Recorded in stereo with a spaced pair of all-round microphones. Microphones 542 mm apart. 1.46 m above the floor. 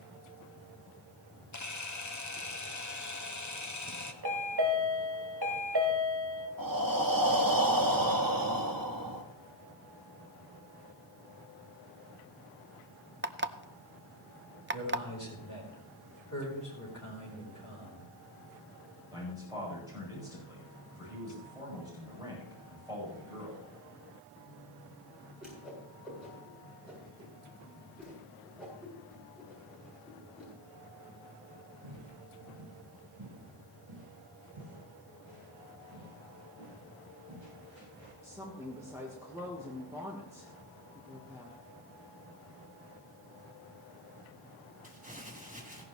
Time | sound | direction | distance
1.5 | a camera shutter | 35° left (ahead or behind) | 0.9 m
4.2 | a chime | 45° right (ahead or behind) | 2 m
6.6 | breathing | 40° right (ahead or behind) | 1.1 m
13.2 | an alarm clock | 25° right (ahead or behind) | 0.5 m
14.7 | a man speaking | 35° left (ahead or behind) | 4 m
19.1 | a man speaking | 5° right (ahead or behind) | 8.5 m
25.4 | a whoosh | centre (ahead or behind) | 7.5 m
31.8 | footsteps | 65° right (ahead or behind) | 3.5 m
38.2 | a woman speaking | 5° right (ahead or behind) | 1.5 m
44.8 | crumpling | 15° right (ahead or behind) | 2.5 m